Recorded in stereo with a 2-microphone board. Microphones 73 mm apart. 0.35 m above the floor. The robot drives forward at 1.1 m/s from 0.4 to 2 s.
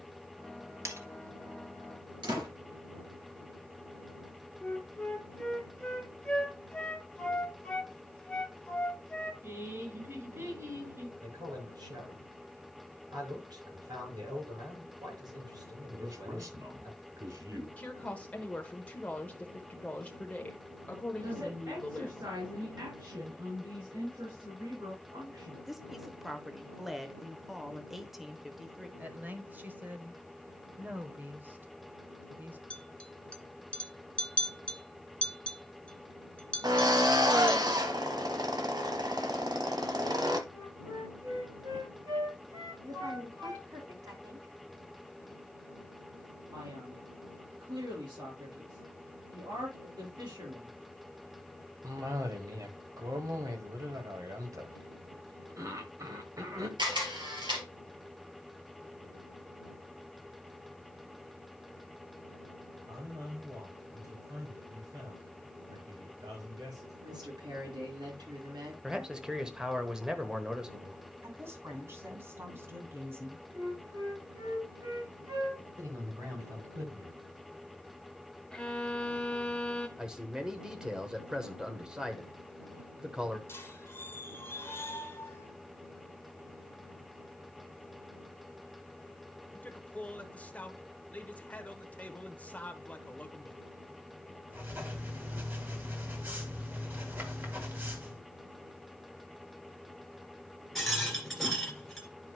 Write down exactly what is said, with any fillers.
I looked and found the older man quite as interesting as the personal. Cure costs anywhere from two dollars to fifty dollars per day, according to the new exercise any action on these intracerebral functions. This piece of property fled in fall of eighteen fifty-three. At length she said, "No, beast. The beast." Clearly, Socrates, the art of the fisherman. Madre mía, cómo me duele la garganta. Unarmed walk until finally he found, like a thousand guesses. Mister Paraday led to the man. Perhaps his curious power was never more noticeable. At this branch, set of stumps stood gazing. Sitting on the ground felt good. I see many details at present undecided. The color, he took a pull at the stout, laid his head on the table, and sobbed like a locomotive.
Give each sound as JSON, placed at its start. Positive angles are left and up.
{"t": 0.8, "sound": "breaking glass", "side_deg": -40, "distance_m": 1.3}
{"t": 2.2, "sound": "a door slam", "side_deg": -80, "distance_m": 3.5}
{"t": 4.6, "sound": "a flute", "side_deg": 10, "distance_m": 1.4}
{"t": 9.4, "sound": "a woman speaking", "side_deg": -40, "distance_m": 3.5}
{"t": 11.2, "sound": "a man speaking", "side_deg": -65, "distance_m": 4.0}
{"t": 15.9, "sound": "a man speaking", "side_deg": -55, "distance_m": 3.5}
{"t": 17.8, "sound": "a woman speaking", "side_deg": 20, "distance_m": 1.0}
{"t": 21.2, "sound": "a woman speaking", "side_deg": -75, "distance_m": 5.5}
{"t": 25.7, "sound": "a woman speaking", "side_deg": -5, "distance_m": 0.9}
{"t": 29.0, "sound": "a woman speaking", "side_deg": -25, "distance_m": 1.1}
{"t": 32.7, "sound": "a clink", "side_deg": 15, "distance_m": 0.6}
{"t": 36.6, "sound": "a drill", "side_deg": -65, "distance_m": 1.0}
{"t": 40.5, "sound": "a flute", "side_deg": -75, "distance_m": 4.0}
{"t": 42.8, "sound": "a woman speaking", "side_deg": -55, "distance_m": 3.5}
{"t": 46.5, "sound": "a man speaking", "side_deg": -75, "distance_m": 5.0}
{"t": 51.8, "sound": "a cough", "side_deg": -50, "distance_m": 1.5}
{"t": 56.8, "sound": "a camera shutter", "side_deg": -85, "distance_m": 3.0}
{"t": 62.9, "sound": "a man speaking", "side_deg": -60, "distance_m": 4.0}
{"t": 67.0, "sound": "a woman speaking", "side_deg": -70, "distance_m": 4.0}
{"t": 68.8, "sound": "a man speaking", "side_deg": -10, "distance_m": 1.1}
{"t": 71.2, "sound": "a woman speaking", "side_deg": -35, "distance_m": 2.5}
{"t": 73.5, "sound": "a flute", "side_deg": -75, "distance_m": 6.0}
{"t": 75.8, "sound": "a man speaking", "side_deg": -45, "distance_m": 3.0}
{"t": 78.5, "sound": "a violin", "side_deg": 10, "distance_m": 0.8}
{"t": 80.0, "sound": "a man speaking", "side_deg": -10, "distance_m": 1.0}
{"t": 83.5, "sound": "a squeak", "side_deg": 35, "distance_m": 1.2}
{"t": 89.5, "sound": "a man speaking", "side_deg": 20, "distance_m": 0.8}
{"t": 94.5, "sound": "writing", "side_deg": -30, "distance_m": 2.0}
{"t": 100.8, "sound": "a rattle", "side_deg": 5, "distance_m": 2.0}